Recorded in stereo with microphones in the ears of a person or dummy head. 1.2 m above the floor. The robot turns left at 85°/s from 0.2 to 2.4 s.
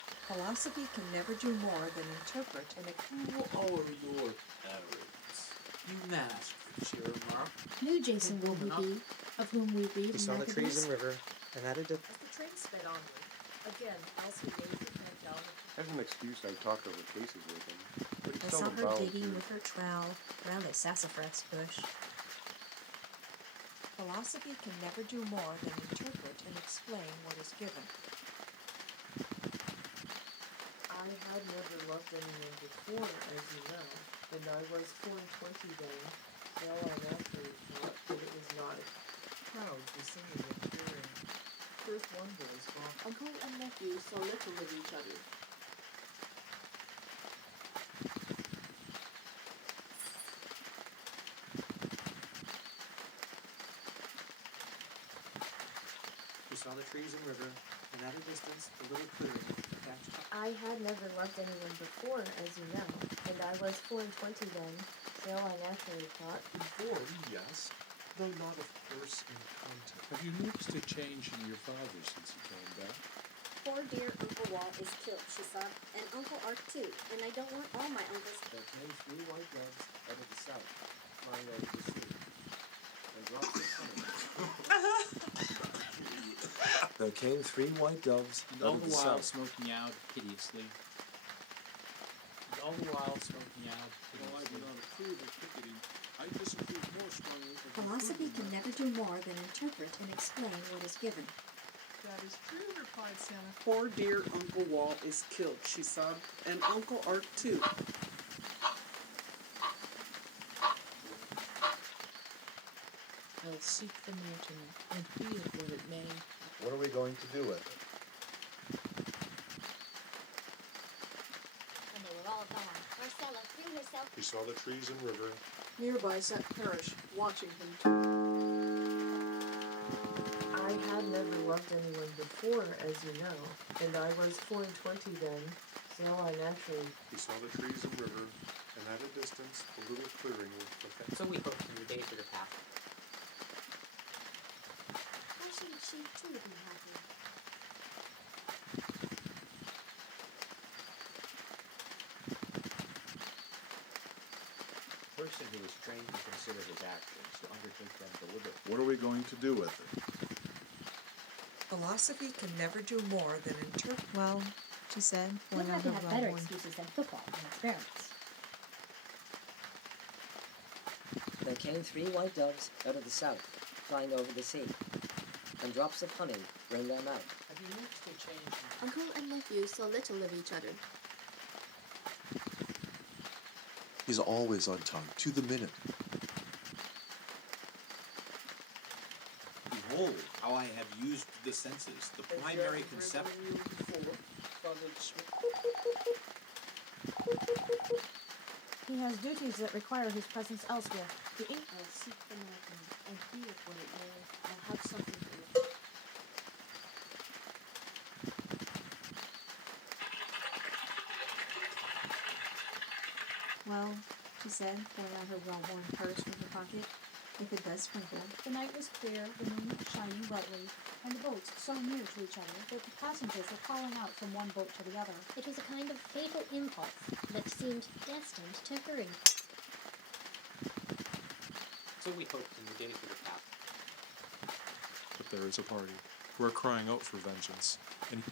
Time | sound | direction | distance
0.3 | a woman speaking | 10° left | 1.3 m
3.1 | a man speaking | 65° left (ahead or behind) | 1.8 m
5.9 | a man speaking | 75° left (ahead or behind) | 1.4 m
7.8 | a woman speaking | 55° left (ahead or behind) | 1.3 m
10.1 | a man speaking | 20° right (ahead or behind) | 0.5 m
12.1 | a woman speaking | 70° left (ahead or behind) | 1.4 m
15.8 | a man speaking | 35° right (ahead or behind) | 0.5 m
18.4 | a woman speaking | 80° right | 0.7 m
24.0 | a woman speaking | 20° left (ahead or behind) | 0.8 m
30.9 | a woman speaking | 90° left | 1.1 m
37.8 | tapping | 15° left (ahead or behind) | 1.5 m
39.5 | a woman speaking | 50° left (ahead or behind) | 2 m
43.0 | a woman speaking | 35° right (ahead or behind) | 0.9 m
49.9 | keys jangling | 30° right (ahead or behind) | 0.8 m
56.5 | a man speaking | 50° left (ahead or behind) | 1.8 m
60.3 | a woman speaking | 10° left (ahead or behind) | 1.6 m
66.5 | a man speaking | 75° right (ahead or behind) | 1.0 m
70.1 | a man speaking | 35° left (ahead or behind) | 0.6 m
73.7 | a woman speaking | 30° right (ahead or behind) | 1.0 m
78.5 | a man speaking | 80° left | 1.9 m
83.4 | laughter | 85° left | 0.5 m
87.0 | a man speaking | 70° left (ahead or behind) | 0.7 m
88.5 | a man speaking | 85° left | 0.8 m
92.5 | a man speaking | 10° left (ahead or behind) | 1.7 m
94.2 | a man speaking | 80° left | 1.4 m
97.8 | a woman speaking | 45° left (ahead or behind) | 1.7 m
102.0 | a woman speaking | 75° left (ahead or behind) | 1.7 m
103.7 | a woman speaking | 50° right (ahead or behind) | 0.8 m
106.6 | ticking | 10° left (ahead or behind) | 1.0 m
113.4 | a woman speaking | 30° right (ahead or behind) | 0.6 m
116.6 | a man speaking | 25° left (ahead or behind) | 1.1 m
121.9 | a woman speaking | 35° left (ahead or behind) | 1.0 m
124.2 | a man speaking | 40° left (ahead or behind) | 1.0 m
125.8 | a woman speaking | 20° right (ahead or behind) | 1.1 m
127.8 | a piano | 50° left (ahead or behind) | 1.7 m
130.5 | a woman speaking | 15° left (ahead or behind) | 2 m
137.1 | a man speaking | 60° right (ahead or behind) | 0.8 m
141.1 | a man speaking | 10° left (ahead or behind) | 1.5 m
145.4 | a woman speaking | 70° left (ahead or behind) | 1.5 m
155.1 | a man speaking | 15° left (ahead or behind) | 0.9 m
158.7 | a man speaking | 85° left | 0.8 m
161.7 | a woman speaking | 55° right (ahead or behind) | 0.8 m
164.1 | a woman speaking | 70° left (ahead or behind) | 0.6 m
165.6 | a woman speaking | 35° right (ahead or behind) | 0.6 m
171.4 | a man speaking | 55° left (ahead or behind) | 0.8 m
177.5 | a man speaking | 60° left (ahead or behind) | 2 m
178.8 | a woman speaking | 60° right (ahead or behind) | 0.5 m
184.1 | a man speaking | 25° left (ahead or behind) | 0.5 m
189.7 | a man speaking | 55° left (ahead or behind) | 1.6 m
192.3 | a woman speaking | 50° left (ahead or behind) | 1.2 m
195.3 | a phone ringing | 20° left (ahead or behind) | 0.9 m
198.9 | a woman speaking | 10° left (ahead or behind) | 0.8 m
201.7 | a woman speaking | 20° right (ahead or behind) | 1.0 m
205.6 | a cowbell | 10° left (ahead or behind) | 1.4 m
210.0 | typing on a keyboard | 35° left (ahead or behind) | 2.5 m
213.7 | a woman speaking | 50° left (ahead or behind) | 1.7 m
218.4 | a woman speaking | 30° left (ahead or behind) | 0.9 m
225.4 | a woman speaking | 15° left (ahead or behind) | 0.9 m
229.3 | breaking glass | 50° left (ahead or behind) | 2 m
232.0 | a man speaking | 30° left (ahead or behind) | 0.8 m
235.2 | a man speaking | 80° left | 0.6 m